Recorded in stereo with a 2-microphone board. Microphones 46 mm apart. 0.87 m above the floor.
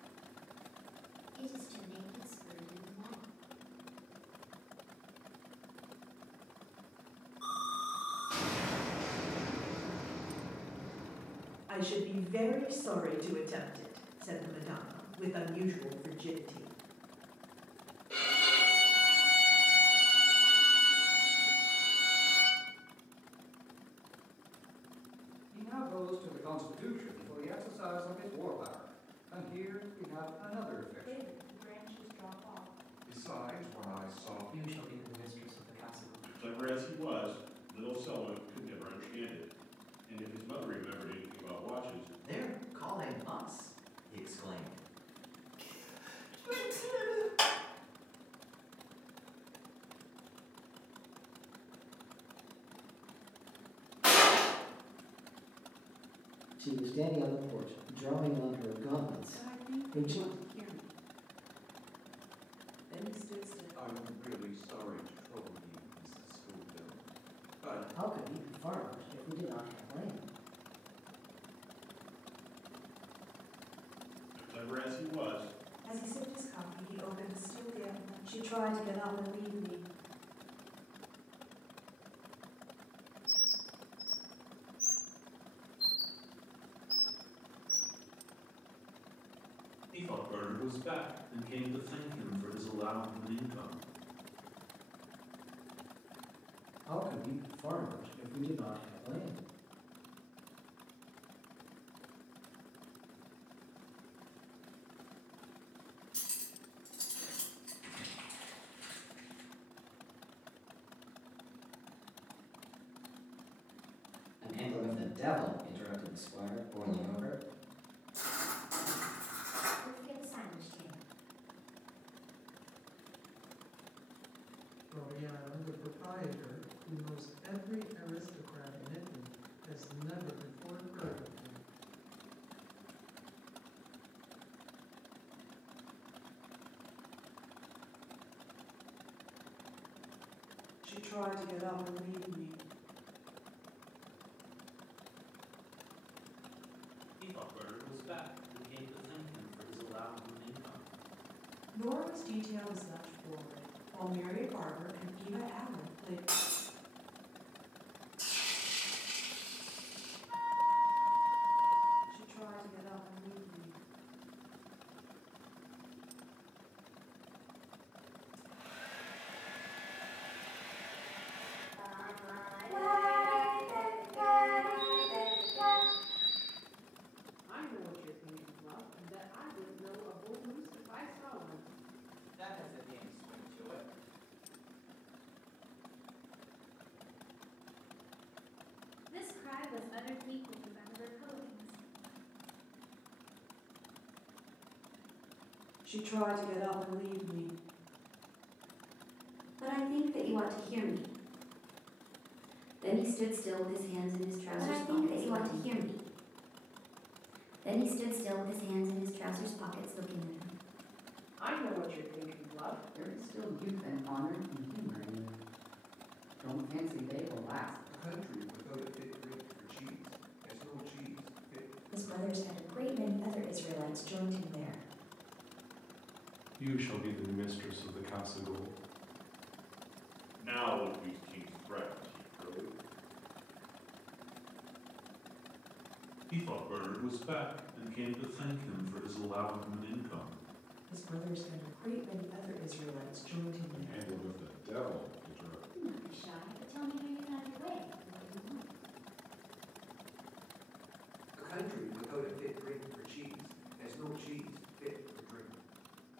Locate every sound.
1.4 s a woman speaking: 5° left (ahead or behind), 1.6 m
7.4 s an explosion: 5° left (ahead or behind), 0.9 m
11.7 s a woman speaking: 35° right (ahead or behind), 0.6 m
18.1 s a violin: 25° left (ahead or behind), 0.8 m
25.5 s a man speaking: 5° right (ahead or behind), 0.8 m
31.1 s a woman speaking: 60° left (ahead or behind), 0.7 m
33.1 s a man speaking: 5° right (ahead or behind), 1.0 m
34.5 s a man speaking: 40° right (ahead or behind), 1.4 m
36.2 s a man speaking: 5° left (ahead or behind), 1.6 m
42.2 s a man speaking: 15° right (ahead or behind), 1.6 m
45.6 s a sneeze: 30° right (ahead or behind), 1.2 m
47.4 s a clap: 10° left (ahead or behind), 1.1 m
54.0 s a gunshot: 20° right (ahead or behind), 1.4 m
56.6 s a man speaking: 45° left (ahead or behind), 0.8 m
59.3 s a woman speaking: 5° left (ahead or behind), 0.6 m
63.8 s a woman speaking: 15° left (ahead or behind), 0.9 m
68.0 s a man speaking: 40° left (ahead or behind), 0.8 m
74.3 s a man speaking: 10° right (ahead or behind), 0.8 m
75.9 s a woman speaking: 50° left (ahead or behind), 1.3 m
78.2 s a woman speaking: 15° left (ahead or behind), 1.3 m
83.3 s a bird: 35° right (ahead or behind), 1.3 m
89.9 s a man speaking: 40° left (ahead or behind), 1.0 m
96.9 s a man speaking: 15° right (ahead or behind), 0.6 m
106.1 s cutlery clinking: 15° left (ahead or behind), 0.6 m
107.8 s crumpling: 35° right (ahead or behind), 1.2 m
114.4 s a man speaking: 30° right (ahead or behind), 1.4 m
118.1 s writing: 70° right (ahead or behind), 0.7 m
119.8 s a woman speaking: 25° left (ahead or behind), 0.9 m
124.9 s a woman speaking: centre (ahead or behind), 2.0 m
131.0 s knocking: 75° left (ahead or behind), 0.6 m
140.8 s a woman speaking: 20° left (ahead or behind), 0.8 m
147.2 s a man speaking: 50° right (ahead or behind), 1.4 m
151.7 s a woman speaking: 5° left (ahead or behind), 0.8 m
156.3 s breaking glass: 40° right (ahead or behind), 0.6 m
158.2 s frying: 45° right (ahead or behind), 1.7 m
160.3 s a flute: 55° right (ahead or behind), 1.1 m
162.1 s a woman speaking: 25° left (ahead or behind), 0.6 m
168.4 s a hair dryer: 5° left (ahead or behind), 1.8 m
171.8 s singing: 50° right (ahead or behind), 0.5 m
174.8 s a bird: 20° left (ahead or behind), 0.8 m
177.5 s a woman speaking: 35° left (ahead or behind), 0.6 m
182.4 s a woman speaking: 35° right (ahead or behind), 1.8 m
189.1 s a woman speaking: 60° left (ahead or behind), 0.7 m
195.8 s a woman speaking: 15° right (ahead or behind), 0.5 m
199.6 s a woman speaking: 30° right (ahead or behind), 1.0 m
204.6 s a woman speaking: 45° right (ahead or behind), 0.5 m
211.4 s a woman speaking: centre (ahead or behind), 1.4 m
212.9 s a man speaking: 45° right (ahead or behind), 1.2 m
217.9 s a man speaking: 20° right (ahead or behind), 1.5 m
221.9 s a woman speaking: 60° right (ahead or behind), 0.8 m
226.6 s a man speaking: 30° left (ahead or behind), 0.5 m
230.4 s a man speaking: 10° right (ahead or behind), 0.8 m
236.3 s a man speaking: 20° right (ahead or behind), 1.5 m
240.9 s a woman speaking: 30° right (ahead or behind), 1.7 m
243.7 s a man speaking: 10° left (ahead or behind), 0.5 m
245.7 s a woman speaking: 30° left (ahead or behind), 1.2 m
251.4 s a man speaking: 45° right (ahead or behind), 1.7 m